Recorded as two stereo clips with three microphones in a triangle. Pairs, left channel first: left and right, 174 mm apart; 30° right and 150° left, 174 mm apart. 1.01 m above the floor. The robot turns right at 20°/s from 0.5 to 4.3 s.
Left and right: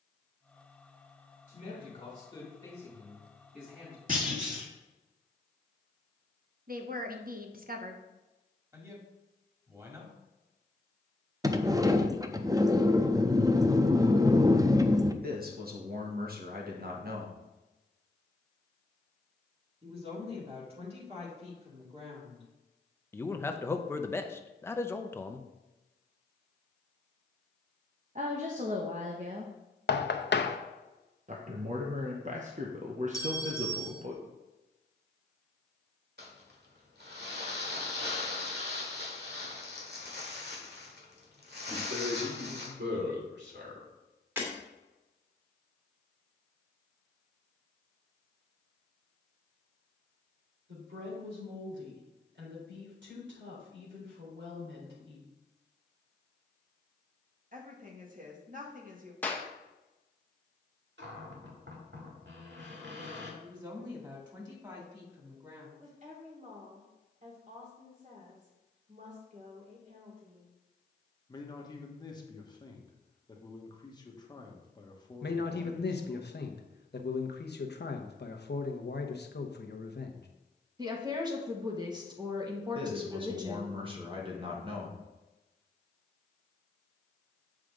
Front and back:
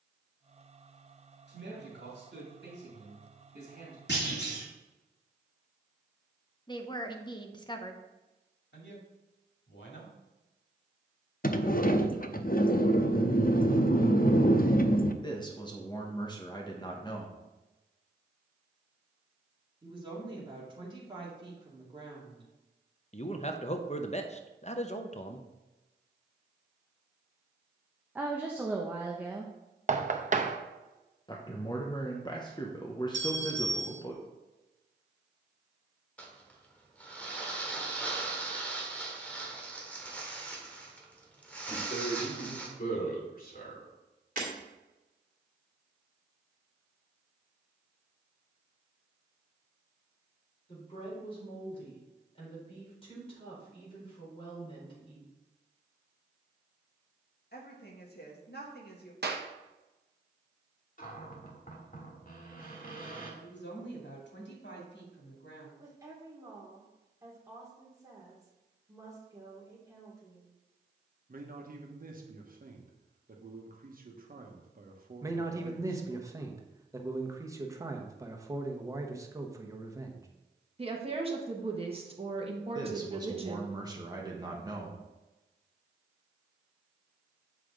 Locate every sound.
1.5 s a man speaking: 135° left, 3 m; by 4.0 s 175° right, 3 m
4.1 s a clunk: 50° right, 2.5 m; by 4.7 s 45° right, 2.5 m
6.7 s a woman speaking: 90° right, 0.8 m
8.7 s a man speaking: 15° right, 2 m
11.4 s a sliding door: 20° right, 0.5 m
15.2 s a man speaking: 90° right, 1.3 m
19.8 s a woman speaking: 145° right, 2 m
23.1 s a man speaking: 15° left, 0.7 m
28.1 s a woman speaking: 130° right, 0.7 m
29.9 s knocking: 105° left, 0.6 m
31.3 s a man speaking: 85° right, 0.8 m
33.1 s a clink: 160° left, 0.7 m
36.2 s crumpling: 110° right, 1.5 m
41.7 s a man speaking: 70° right, 2.5 m
44.4 s breaking glass: 170° right, 2 m
50.7 s a woman speaking: 90° right, 4 m
57.5 s a woman speaking: 50° right, 1.7 m
59.2 s a clap: 170° left, 0.9 m
61.0 s a cupboard door: 75° right, 1.6 m
63.4 s a woman speaking: 20° right, 2.5 m
65.8 s a woman speaking: 135° right, 2.5 m
71.3 s a man speaking: 150° left, 1.1 m
75.2 s a man speaking: 80° left, 0.9 m
80.8 s a woman speaking: 155° right, 1.4 m
82.8 s a man speaking: 145° right, 1.3 m